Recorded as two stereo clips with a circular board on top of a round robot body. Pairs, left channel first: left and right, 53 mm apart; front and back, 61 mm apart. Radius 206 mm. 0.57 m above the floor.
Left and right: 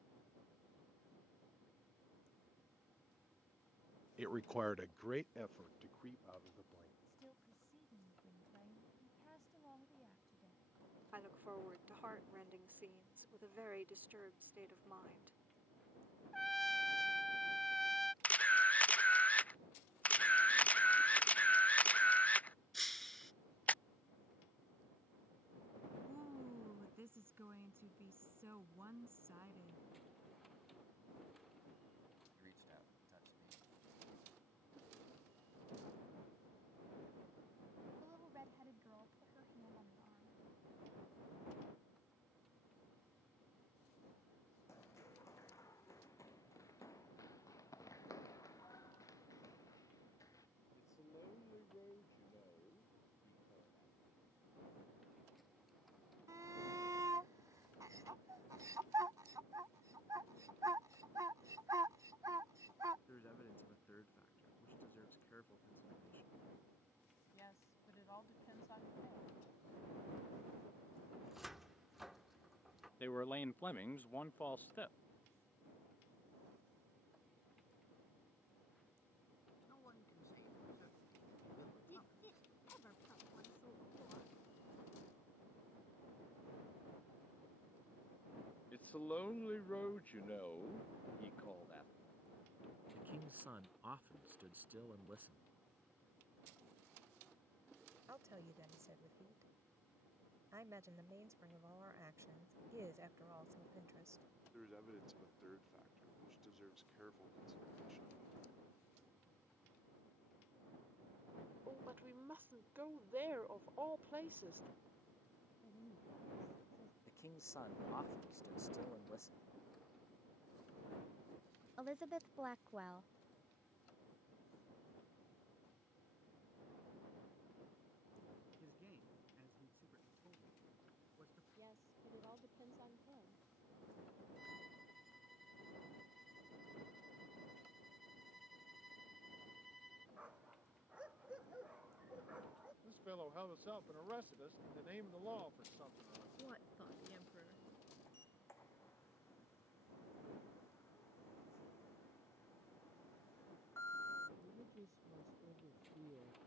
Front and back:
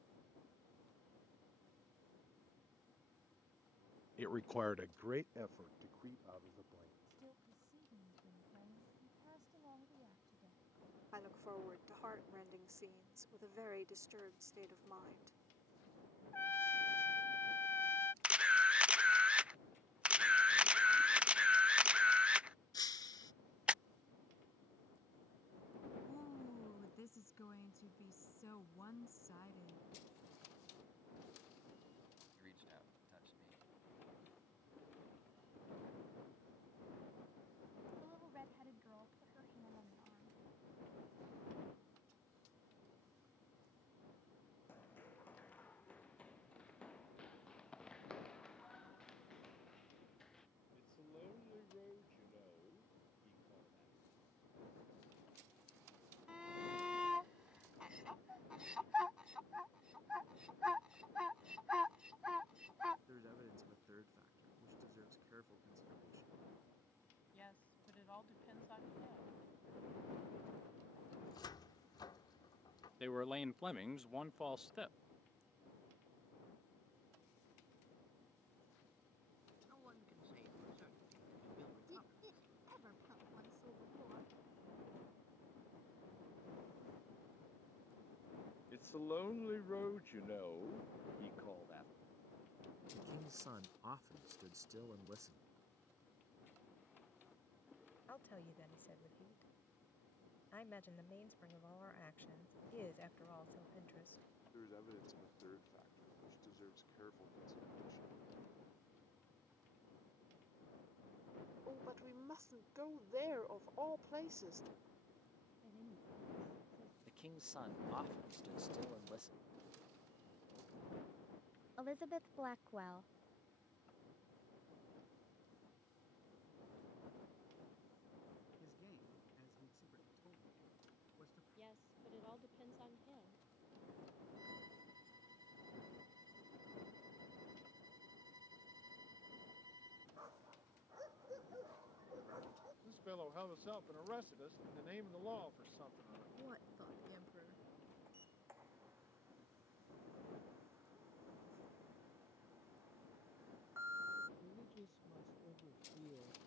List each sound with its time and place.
4.2 s a man speaking: 30° right; by 7.0 s 170° left
7.1 s a woman speaking: straight behind
11.1 s a woman speaking: 145° right
16.3 s a trumpet: 5° left
18.2 s a camera shutter: 125° left
22.7 s breaking glass: 5° left
26.0 s a woman speaking: 45° right
32.4 s a man speaking: 110° right
38.0 s a woman speaking: 120° right
44.7 s running footsteps: 55° left; by 50.5 s 80° left
50.8 s a man speaking: 75° left
56.3 s a shout: 105° right
63.1 s a man speaking: 145° left
67.3 s a woman speaking: 65° left
71.2 s a cupboard door: 5° right
73.0 s a man speaking: 105° left
79.7 s a man speaking: 110° left
81.9 s a woman speaking: 140° left
88.7 s a man speaking: 40° left
92.9 s a man speaking: 145° right
98.1 s a woman speaking: 60° right
104.5 s a man speaking: 5° right
111.7 s a woman speaking: 140° right
115.6 s a woman speaking: 105° left
117.1 s a man speaking: 105° left
121.8 s a woman speaking: 140° right
128.6 s a man speaking: 35° right
131.6 s a woman speaking: 100° right
134.4 s a violin: 175° right
140.2 s a dog barking: 160° right
142.8 s a man speaking: 130° right
146.4 s a woman speaking: 155° left
148.1 s a sliding door: 130° left
154.4 s a man speaking: 90° right